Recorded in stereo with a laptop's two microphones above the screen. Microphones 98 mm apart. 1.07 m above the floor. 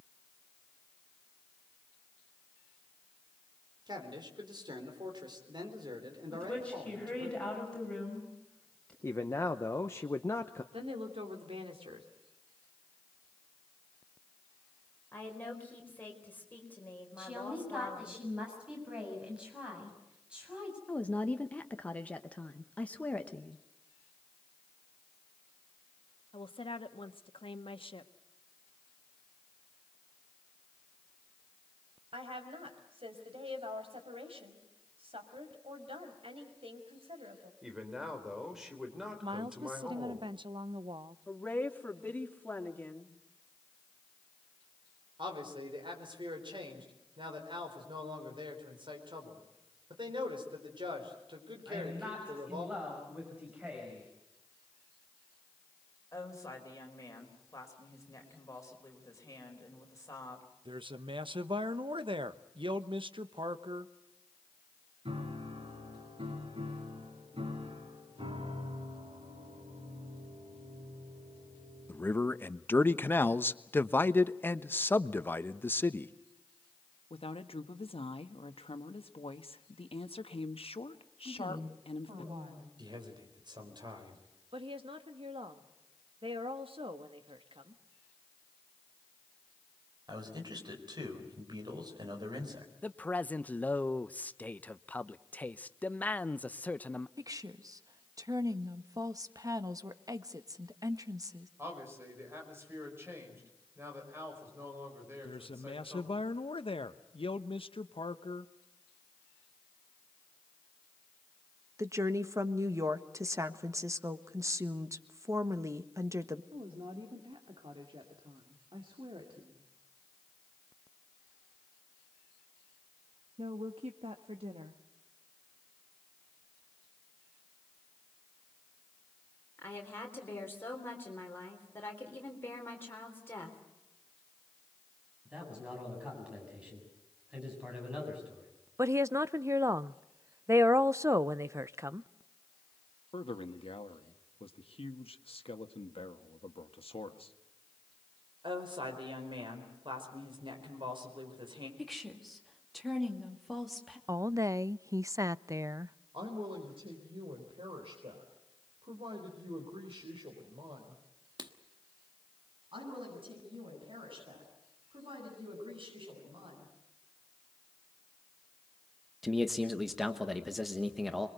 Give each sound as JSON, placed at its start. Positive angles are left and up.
{"t": 3.9, "sound": "a man speaking", "side_deg": -50, "distance_m": 4.0}
{"t": 6.3, "sound": "a woman speaking", "side_deg": 10, "distance_m": 6.0}
{"t": 9.0, "sound": "a man speaking", "side_deg": 30, "distance_m": 0.8}
{"t": 10.7, "sound": "a woman speaking", "side_deg": -80, "distance_m": 4.0}
{"t": 15.1, "sound": "a woman speaking", "side_deg": 20, "distance_m": 5.0}
{"t": 17.2, "sound": "a woman speaking", "side_deg": -10, "distance_m": 7.5}
{"t": 20.9, "sound": "a woman speaking", "side_deg": 15, "distance_m": 0.8}
{"t": 26.3, "sound": "a woman speaking", "side_deg": 65, "distance_m": 1.5}
{"t": 32.1, "sound": "a woman speaking", "side_deg": -80, "distance_m": 5.5}
{"t": 37.6, "sound": "a man speaking", "side_deg": -5, "distance_m": 3.0}
{"t": 39.2, "sound": "a woman speaking", "side_deg": -55, "distance_m": 0.7}
{"t": 41.3, "sound": "a woman speaking", "side_deg": 20, "distance_m": 3.0}
{"t": 45.2, "sound": "a man speaking", "side_deg": -60, "distance_m": 5.0}
{"t": 51.7, "sound": "a man speaking", "side_deg": -10, "distance_m": 5.0}
{"t": 56.1, "sound": "a woman speaking", "side_deg": 35, "distance_m": 4.0}
{"t": 60.6, "sound": "a man speaking", "side_deg": -60, "distance_m": 1.2}
{"t": 65.0, "sound": "a piano", "side_deg": -80, "distance_m": 4.0}
{"t": 71.9, "sound": "a man speaking", "side_deg": 20, "distance_m": 1.1}
{"t": 77.1, "sound": "a woman speaking", "side_deg": 80, "distance_m": 1.3}
{"t": 81.2, "sound": "a woman speaking", "side_deg": -70, "distance_m": 6.5}
{"t": 82.8, "sound": "a man speaking", "side_deg": -50, "distance_m": 4.0}
{"t": 84.5, "sound": "a woman speaking", "side_deg": -70, "distance_m": 2.0}
{"t": 90.1, "sound": "a man speaking", "side_deg": -50, "distance_m": 4.5}
{"t": 92.8, "sound": "a man speaking", "side_deg": 15, "distance_m": 0.5}
{"t": 97.2, "sound": "a woman speaking", "side_deg": -40, "distance_m": 1.5}
{"t": 101.6, "sound": "a man speaking", "side_deg": -25, "distance_m": 6.0}
{"t": 105.2, "sound": "a man speaking", "side_deg": 70, "distance_m": 0.9}
{"t": 111.8, "sound": "a woman speaking", "side_deg": -30, "distance_m": 1.5}
{"t": 116.5, "sound": "a woman speaking", "side_deg": -60, "distance_m": 2.0}
{"t": 123.4, "sound": "a woman speaking", "side_deg": -80, "distance_m": 1.3}
{"t": 129.6, "sound": "a woman speaking", "side_deg": 25, "distance_m": 3.5}
{"t": 135.2, "sound": "a man speaking", "side_deg": -10, "distance_m": 7.0}
{"t": 138.8, "sound": "a woman speaking", "side_deg": -30, "distance_m": 0.6}
{"t": 143.1, "sound": "a man speaking", "side_deg": 80, "distance_m": 1.5}
{"t": 148.4, "sound": "a woman speaking", "side_deg": -60, "distance_m": 5.0}
{"t": 151.8, "sound": "a woman speaking", "side_deg": 0, "distance_m": 2.5}
{"t": 154.1, "sound": "a woman speaking", "side_deg": -35, "distance_m": 0.6}
{"t": 156.1, "sound": "a woman speaking", "side_deg": -75, "distance_m": 4.0}
{"t": 161.4, "sound": "writing", "side_deg": -50, "distance_m": 1.3}
{"t": 162.7, "sound": "a woman speaking", "side_deg": -65, "distance_m": 8.5}
{"t": 169.2, "sound": "a man speaking", "side_deg": 0, "distance_m": 1.0}